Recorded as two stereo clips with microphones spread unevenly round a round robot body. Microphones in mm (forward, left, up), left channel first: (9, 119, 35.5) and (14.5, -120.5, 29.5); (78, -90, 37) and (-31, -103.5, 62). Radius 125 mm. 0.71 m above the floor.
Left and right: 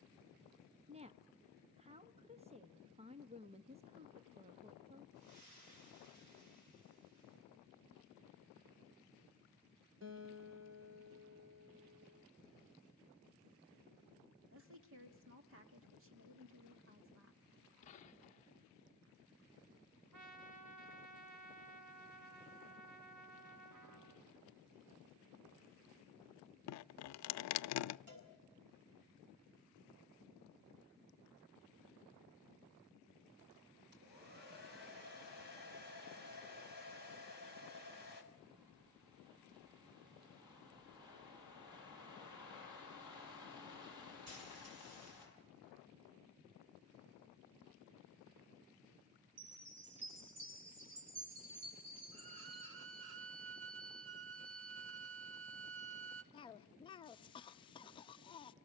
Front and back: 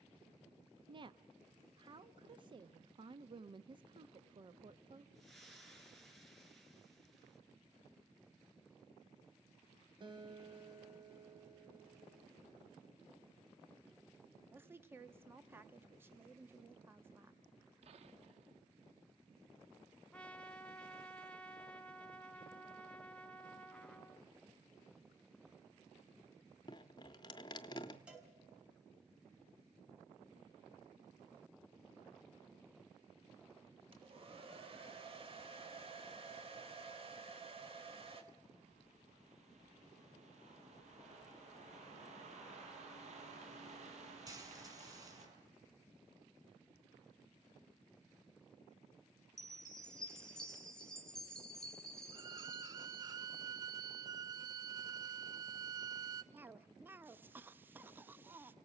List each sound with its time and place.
0.9 s a woman speaking: 135° right, 0.9 m
5.2 s a splash: 80° right, 6 m
10.0 s a guitar: 130° right, 3 m
14.5 s a woman speaking: 95° right, 1.6 m
17.8 s a gunshot: 150° left, 1.2 m
20.1 s a trumpet: 75° right, 1.7 m
26.7 s dripping: 70° left, 0.6 m
28.1 s a cowbell: 90° right, 7 m
33.9 s a hair dryer: 135° right, 4.5 m
38.3 s a bird: 165° right, 8.5 m
44.3 s frying: 115° right, 6.5 m
49.4 s a chime: 75° right, 3.5 m
52.1 s a violin: 125° right, 0.9 m
56.3 s a cough: 110° left, 0.7 m